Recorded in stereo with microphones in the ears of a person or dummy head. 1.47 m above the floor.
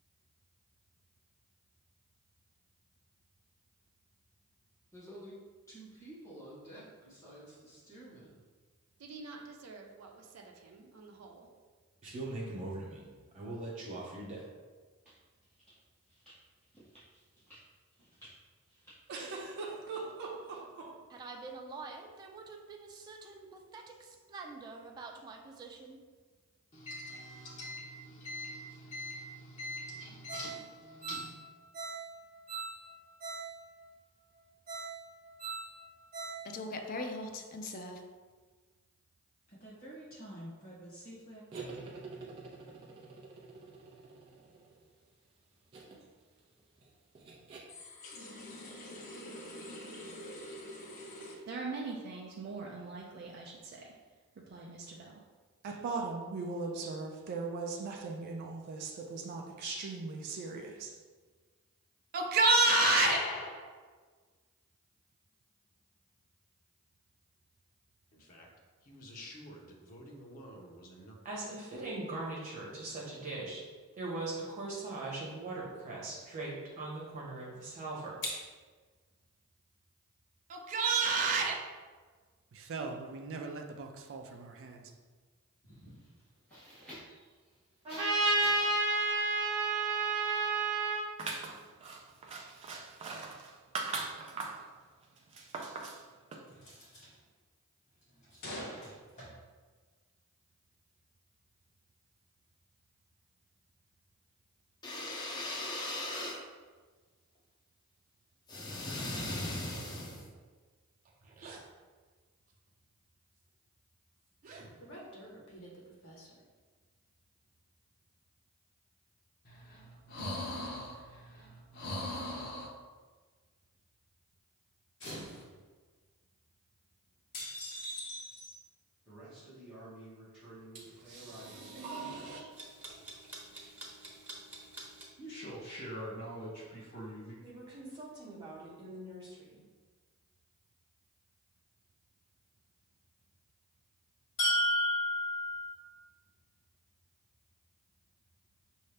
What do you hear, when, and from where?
4.9 s a woman speaking: 15° left (ahead or behind), 0.7 m; by 8.5 s 20° left (ahead or behind), 3 m
9.0 s a woman speaking: 80° right, 0.7 m
12.0 s a man speaking: 40° right (ahead or behind), 1.0 m
15.1 s footsteps: 5° right (ahead or behind), 1.5 m; by 19.0 s 15° left (ahead or behind), 3 m
19.1 s a giggle: 60° right (ahead or behind), 0.8 m
21.1 s a woman speaking: 25° right (ahead or behind), 0.6 m
26.7 s a microwave: 40° left (ahead or behind), 0.9 m
30.3 s a ringtone: 45° right (ahead or behind), 1.4 m
36.5 s a woman speaking: 45° left (ahead or behind), 0.5 m
39.5 s a woman speaking: 45° left (ahead or behind), 1.7 m
41.5 s cutlery clinking: 20° right (ahead or behind), 0.6 m
47.7 s a running tap: 45° left (ahead or behind), 0.8 m
51.5 s a woman speaking: 50° right (ahead or behind), 0.5 m
55.6 s a woman speaking: 55° right (ahead or behind), 0.5 m
62.1 s a shout: 50° right (ahead or behind), 0.7 m
68.1 s a man speaking: 45° left (ahead or behind), 0.8 m
71.2 s a woman speaking: 40° right (ahead or behind), 1.3 m
78.2 s scissors: 65° left (ahead or behind), 1.4 m
80.5 s a shout: 45° right (ahead or behind), 0.7 m
82.5 s a man speaking: 65° right (ahead or behind), 0.6 m
85.6 s footsteps: 25° left (ahead or behind), 1.7 m; by 88.7 s 15° right (ahead or behind), 2.5 m
87.8 s a trumpet: 30° right (ahead or behind), 1.7 m
91.2 s scissors: 35° right (ahead or behind), 0.5 m
96.5 s a drawer: 40° left (ahead or behind), 1.8 m
98.4 s a gunshot: 40° left (ahead or behind), 0.7 m
104.8 s breathing: 20° left (ahead or behind), 0.6 m
111.0 s a zipper: 50° right (ahead or behind), 0.8 m
114.8 s a woman speaking: 70° left (ahead or behind), 1.1 m
119.5 s breathing: 50° left (ahead or behind), 0.8 m
125.0 s a camera shutter: 30° left (ahead or behind), 1.5 m
127.3 s dishes clattering: 45° left (ahead or behind), 1.3 m
129.1 s a man speaking: 5° right (ahead or behind), 1.7 m
130.8 s a toilet flushing: 35° right (ahead or behind), 0.6 m
132.5 s ticking: 15° right (ahead or behind), 1.0 m
135.2 s a man speaking: 55° left (ahead or behind), 1.5 m
137.4 s a woman speaking: 25° right (ahead or behind), 1.2 m
144.4 s a bell: 35° left (ahead or behind), 1.8 m